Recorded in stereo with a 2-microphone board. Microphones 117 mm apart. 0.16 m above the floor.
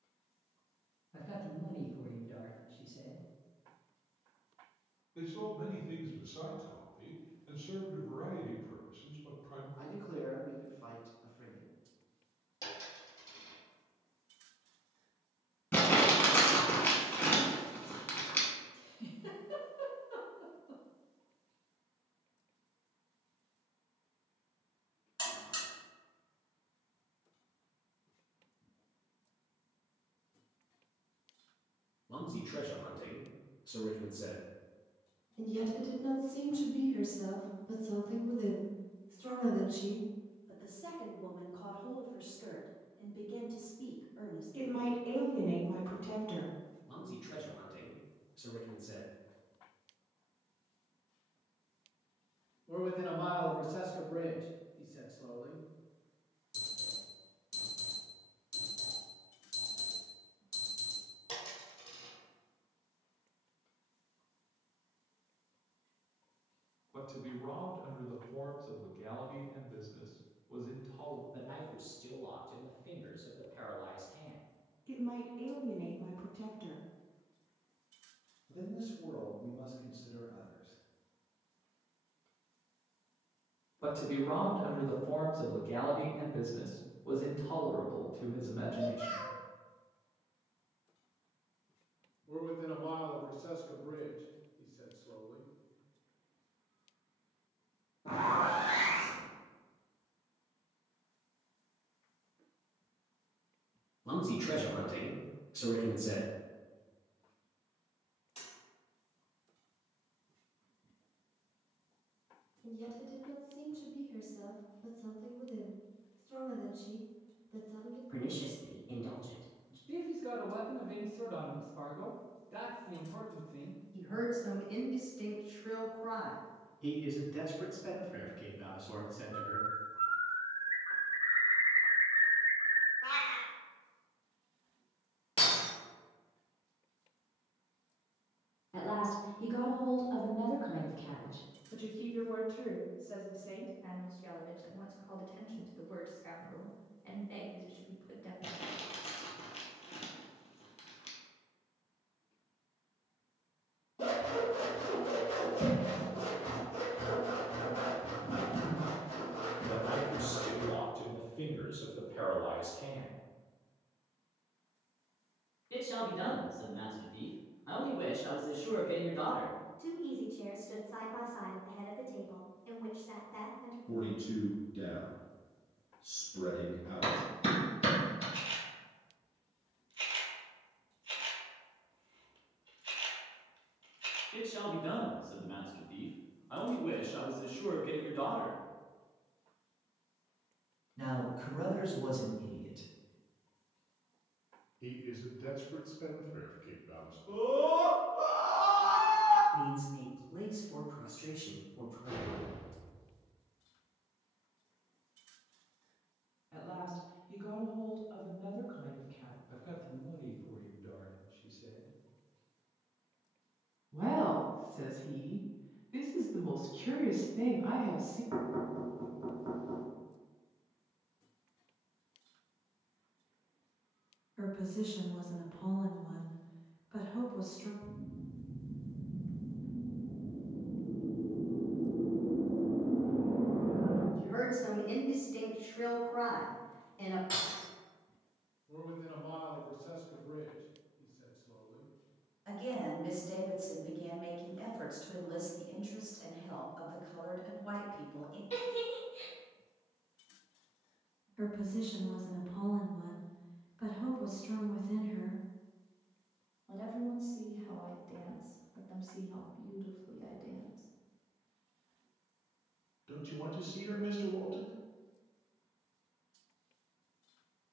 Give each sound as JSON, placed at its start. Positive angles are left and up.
{"t": 1.1, "sound": "a man speaking", "side_deg": 25, "distance_m": 1.2}
{"t": 5.2, "sound": "a man speaking", "side_deg": 15, "distance_m": 1.4}
{"t": 9.8, "sound": "a man speaking", "side_deg": 25, "distance_m": 1.2}
{"t": 12.6, "sound": "a dropped coin", "side_deg": 35, "distance_m": 1.7}
{"t": 15.7, "sound": "crumpling", "side_deg": 20, "distance_m": 0.7}
{"t": 18.7, "sound": "a giggle", "side_deg": 50, "distance_m": 1.5}
{"t": 25.2, "sound": "a buzzer", "side_deg": 40, "distance_m": 1.3}
{"t": 32.1, "sound": "a man speaking", "side_deg": 40, "distance_m": 1.3}
{"t": 35.4, "sound": "a woman speaking", "side_deg": -20, "distance_m": 1.1}
{"t": 40.5, "sound": "a woman speaking", "side_deg": 45, "distance_m": 2.0}
{"t": 44.5, "sound": "a woman speaking", "side_deg": 15, "distance_m": 1.3}
{"t": 46.9, "sound": "a man speaking", "side_deg": 5, "distance_m": 1.5}
{"t": 52.7, "sound": "a man speaking", "side_deg": 0, "distance_m": 1.3}
{"t": 56.5, "sound": "an alarm", "side_deg": 30, "distance_m": 1.1}
{"t": 61.3, "sound": "a dropped coin", "side_deg": 50, "distance_m": 1.6}
{"t": 66.9, "sound": "a man speaking", "side_deg": -5, "distance_m": 1.2}
{"t": 71.3, "sound": "a man speaking", "side_deg": -25, "distance_m": 1.1}
{"t": 74.9, "sound": "a woman speaking", "side_deg": -25, "distance_m": 1.4}
{"t": 78.5, "sound": "a man speaking", "side_deg": 55, "distance_m": 1.9}
{"t": 83.8, "sound": "a man speaking", "side_deg": 25, "distance_m": 1.4}
{"t": 88.8, "sound": "a child speaking", "side_deg": 5, "distance_m": 1.1}
{"t": 92.3, "sound": "a man speaking", "side_deg": 35, "distance_m": 1.5}
{"t": 98.0, "sound": "a zipper", "side_deg": 60, "distance_m": 0.9}
{"t": 104.0, "sound": "a man speaking", "side_deg": 30, "distance_m": 1.4}
{"t": 108.3, "sound": "a dropped coin", "side_deg": 65, "distance_m": 1.6}
{"t": 112.6, "sound": "a woman speaking", "side_deg": -25, "distance_m": 1.3}
{"t": 118.1, "sound": "a woman speaking", "side_deg": 30, "distance_m": 1.5}
{"t": 119.9, "sound": "a man speaking", "side_deg": -20, "distance_m": 1.6}
{"t": 123.9, "sound": "a woman speaking", "side_deg": -5, "distance_m": 1.6}
{"t": 126.8, "sound": "a man speaking", "side_deg": -5, "distance_m": 1.7}
{"t": 129.3, "sound": "a bird", "side_deg": 75, "distance_m": 0.5}
{"t": 133.0, "sound": "a cat meowing", "side_deg": 35, "distance_m": 0.5}
{"t": 135.4, "sound": "breaking glass", "side_deg": 55, "distance_m": 0.7}
{"t": 138.7, "sound": "a woman speaking", "side_deg": 25, "distance_m": 1.6}
{"t": 141.7, "sound": "a woman speaking", "side_deg": 40, "distance_m": 1.3}
{"t": 143.8, "sound": "a woman speaking", "side_deg": 15, "distance_m": 1.2}
{"t": 148.4, "sound": "crumpling", "side_deg": 65, "distance_m": 0.7}
{"t": 154.0, "sound": "scissors", "side_deg": 60, "distance_m": 1.2}
{"t": 159.7, "sound": "a man speaking", "side_deg": 25, "distance_m": 1.4}
{"t": 165.7, "sound": "a man speaking", "side_deg": 25, "distance_m": 1.5}
{"t": 169.8, "sound": "a woman speaking", "side_deg": 20, "distance_m": 1.0}
{"t": 173.9, "sound": "a man speaking", "side_deg": 55, "distance_m": 1.8}
{"t": 177.0, "sound": "a clap", "side_deg": 60, "distance_m": 1.7}
{"t": 178.3, "sound": "a camera shutter", "side_deg": -45, "distance_m": 0.6}
{"t": 184.3, "sound": "a man speaking", "side_deg": 15, "distance_m": 1.1}
{"t": 191.0, "sound": "a man speaking", "side_deg": -5, "distance_m": 1.3}
{"t": 194.8, "sound": "a man speaking", "side_deg": 40, "distance_m": 1.6}
{"t": 197.3, "sound": "a scream", "side_deg": -15, "distance_m": 1.1}
{"t": 199.5, "sound": "a man speaking", "side_deg": 20, "distance_m": 1.9}
{"t": 202.0, "sound": "an explosion", "side_deg": 25, "distance_m": 1.9}
{"t": 206.5, "sound": "a woman speaking", "side_deg": -15, "distance_m": 1.4}
{"t": 209.5, "sound": "a man speaking", "side_deg": 40, "distance_m": 2.0}
{"t": 213.9, "sound": "a woman speaking", "side_deg": -20, "distance_m": 1.2}
{"t": 218.3, "sound": "knocking", "side_deg": -40, "distance_m": 0.8}
{"t": 224.4, "sound": "a woman speaking", "side_deg": -5, "distance_m": 1.3}
{"t": 227.8, "sound": "a whoosh", "side_deg": -25, "distance_m": 1.1}
{"t": 234.2, "sound": "a woman speaking", "side_deg": 15, "distance_m": 1.0}
{"t": 237.3, "sound": "breaking glass", "side_deg": 45, "distance_m": 1.4}
{"t": 238.7, "sound": "a man speaking", "side_deg": 50, "distance_m": 1.9}
{"t": 242.4, "sound": "a woman speaking", "side_deg": -10, "distance_m": 1.8}
{"t": 248.5, "sound": "a giggle", "side_deg": 75, "distance_m": 1.4}
{"t": 251.4, "sound": "a woman speaking", "side_deg": -5, "distance_m": 1.3}
{"t": 256.7, "sound": "a woman speaking", "side_deg": -5, "distance_m": 1.3}
{"t": 263.1, "sound": "a man speaking", "side_deg": 20, "distance_m": 1.3}